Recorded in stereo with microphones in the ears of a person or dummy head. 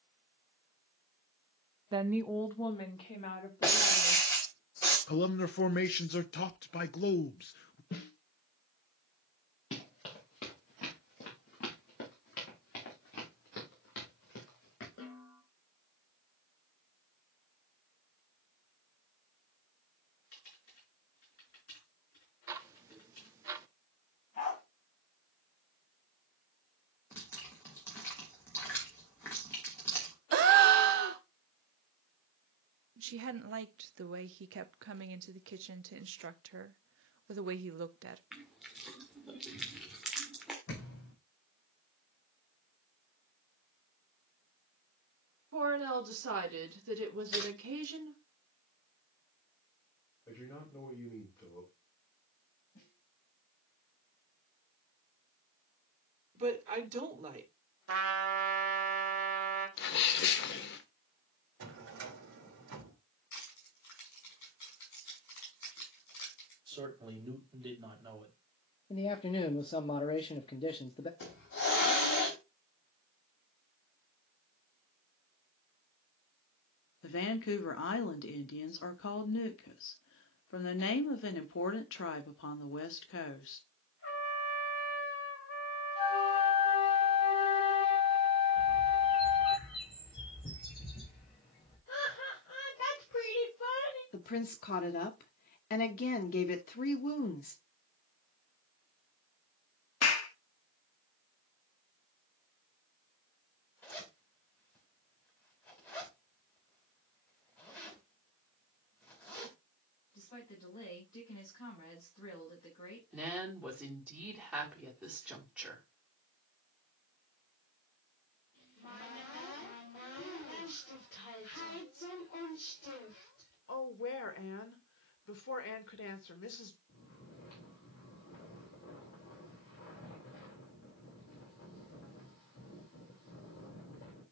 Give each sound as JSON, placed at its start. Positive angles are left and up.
{"t": 1.9, "sound": "a woman speaking", "side_deg": -30, "distance_m": 0.9}
{"t": 3.6, "sound": "breaking glass", "side_deg": 15, "distance_m": 3.0}
{"t": 5.1, "sound": "a man speaking", "side_deg": 50, "distance_m": 0.7}
{"t": 7.9, "sound": "a snare drum", "side_deg": 50, "distance_m": 0.9}
{"t": 9.7, "sound": "running footsteps", "side_deg": 35, "distance_m": 3.5}
{"t": 15.0, "sound": "a snare drum", "side_deg": 80, "distance_m": 3.5}
{"t": 20.3, "sound": "typing on a keyboard", "side_deg": 45, "distance_m": 5.0}
{"t": 22.5, "sound": "ticking", "side_deg": -15, "distance_m": 0.5}
{"t": 24.4, "sound": "a dog barking", "side_deg": 40, "distance_m": 3.5}
{"t": 27.1, "sound": "dripping", "side_deg": 10, "distance_m": 3.0}
{"t": 30.3, "sound": "a gasp", "side_deg": -60, "distance_m": 0.9}
{"t": 33.0, "sound": "a woman speaking", "side_deg": -60, "distance_m": 0.6}
{"t": 38.3, "sound": "crushing", "side_deg": -5, "distance_m": 1.9}
{"t": 40.7, "sound": "a thud", "side_deg": 55, "distance_m": 7.0}
{"t": 45.5, "sound": "a woman speaking", "side_deg": -70, "distance_m": 1.6}
{"t": 47.3, "sound": "typing on a keyboard", "side_deg": 65, "distance_m": 7.0}
{"t": 50.3, "sound": "a man speaking", "side_deg": 15, "distance_m": 4.0}
{"t": 52.8, "sound": "a snare drum", "side_deg": 45, "distance_m": 6.5}
{"t": 56.4, "sound": "a woman speaking", "side_deg": -40, "distance_m": 2.5}
{"t": 57.9, "sound": "a trumpet", "side_deg": -80, "distance_m": 1.6}
{"t": 59.8, "sound": "a sneeze", "side_deg": 60, "distance_m": 1.3}
{"t": 61.6, "sound": "a drawer", "side_deg": -80, "distance_m": 3.0}
{"t": 63.3, "sound": "crushing", "side_deg": 65, "distance_m": 6.5}
{"t": 66.7, "sound": "a man speaking", "side_deg": -30, "distance_m": 2.5}
{"t": 68.9, "sound": "a man speaking", "side_deg": 30, "distance_m": 0.9}
{"t": 71.2, "sound": "a hiss", "side_deg": 60, "distance_m": 3.5}
{"t": 77.0, "sound": "a woman speaking", "side_deg": 75, "distance_m": 1.3}
{"t": 84.0, "sound": "a trumpet", "side_deg": 65, "distance_m": 8.0}
{"t": 86.0, "sound": "a flute", "side_deg": 35, "distance_m": 0.8}
{"t": 88.6, "sound": "a bird", "side_deg": 25, "distance_m": 3.5}
{"t": 91.9, "sound": "laughter", "side_deg": 60, "distance_m": 5.0}
{"t": 94.1, "sound": "a woman speaking", "side_deg": 50, "distance_m": 1.0}
{"t": 100.0, "sound": "a clap", "side_deg": 80, "distance_m": 1.4}
{"t": 103.8, "sound": "a zipper", "side_deg": 10, "distance_m": 4.0}
{"t": 110.1, "sound": "a woman speaking", "side_deg": 45, "distance_m": 7.5}
{"t": 113.1, "sound": "a woman speaking", "side_deg": -5, "distance_m": 3.0}
{"t": 118.5, "sound": "a cupboard door", "side_deg": 50, "distance_m": 5.5}
{"t": 123.7, "sound": "a woman speaking", "side_deg": 70, "distance_m": 1.5}
{"t": 126.9, "sound": "snoring", "side_deg": 50, "distance_m": 4.5}